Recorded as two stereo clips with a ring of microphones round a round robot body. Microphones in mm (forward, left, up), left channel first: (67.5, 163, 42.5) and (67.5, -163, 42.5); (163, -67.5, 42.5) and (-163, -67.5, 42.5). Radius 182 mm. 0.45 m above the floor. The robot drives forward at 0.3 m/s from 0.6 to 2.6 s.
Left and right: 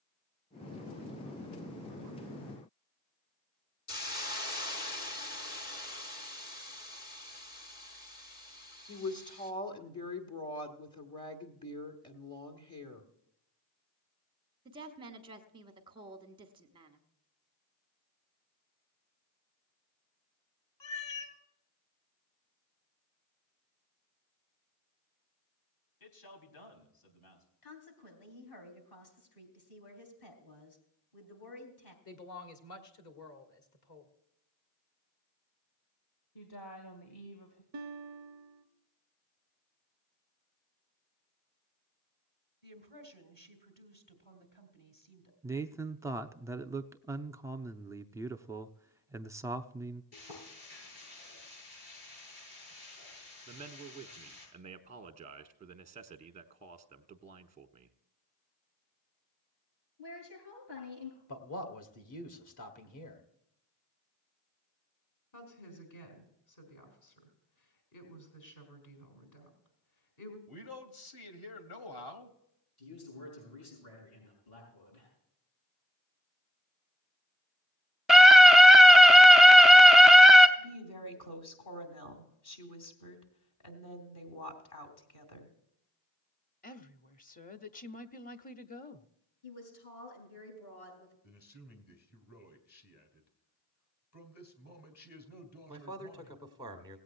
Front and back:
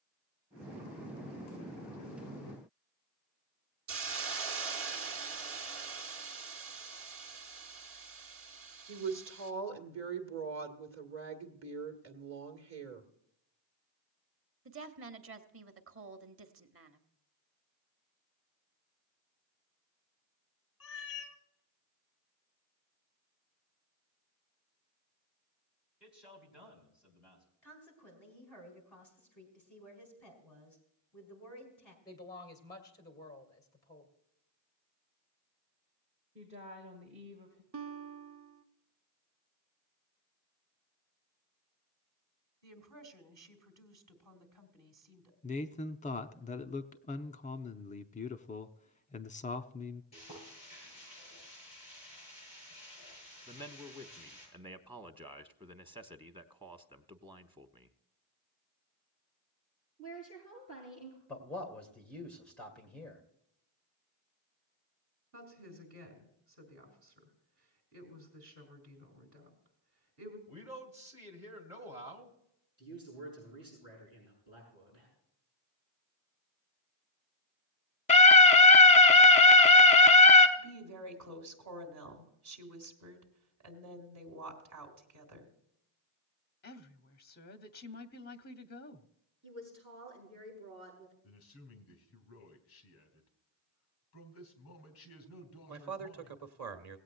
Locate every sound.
3.9 s a hiss: 145° left, 1.3 m
8.9 s a woman speaking: 160° left, 1.7 m
14.7 s a woman speaking: 160° right, 1.2 m
20.8 s a cat meowing: 55° left, 1.5 m
26.0 s a man speaking: 95° left, 4 m
27.6 s a woman speaking: 85° left, 4 m
32.0 s a woman speaking: 80° left, 2.5 m
36.4 s a woman speaking: 110° left, 2 m
37.7 s a guitar: 130° right, 1.0 m
42.6 s a woman speaking: 150° left, 2.5 m
45.4 s a man speaking: 20° right, 0.8 m
50.1 s frying: 75° left, 7.5 m
53.5 s a man speaking: 125° right, 0.9 m
60.0 s a woman speaking: 105° left, 7.5 m
61.3 s a man speaking: 85° left, 2.0 m
65.3 s a woman speaking: 125° left, 4.5 m
70.5 s a man speaking: 100° left, 2.5 m
72.8 s a man speaking: 105° left, 5.5 m
78.1 s a scream: 5° right, 0.9 m
80.6 s a woman speaking: 135° left, 2.5 m
86.6 s a woman speaking: 40° left, 0.9 m
89.4 s a woman speaking: 105° left, 6.5 m
91.2 s a man speaking: 50° left, 3.5 m
95.7 s a man speaking: 165° right, 1.2 m